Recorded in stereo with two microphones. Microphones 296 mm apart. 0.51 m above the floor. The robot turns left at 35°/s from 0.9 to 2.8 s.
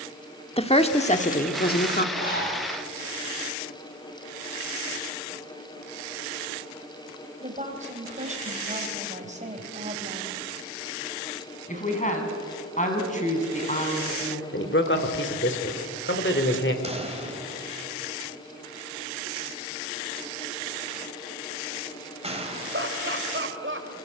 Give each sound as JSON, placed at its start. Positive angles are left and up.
{"t": 0.6, "sound": "a woman speaking", "azimuth_deg": 145, "distance_m": 1.3}
{"t": 2.1, "sound": "a zipper", "side_deg": 25, "distance_m": 9.0}
{"t": 7.4, "sound": "a woman speaking", "side_deg": -25, "distance_m": 3.5}
{"t": 11.7, "sound": "a woman speaking", "side_deg": 25, "distance_m": 4.0}
{"t": 14.5, "sound": "a man speaking", "side_deg": 40, "distance_m": 2.0}
{"t": 16.8, "sound": "a pop", "side_deg": -20, "distance_m": 2.5}
{"t": 22.7, "sound": "laughter", "side_deg": -40, "distance_m": 3.0}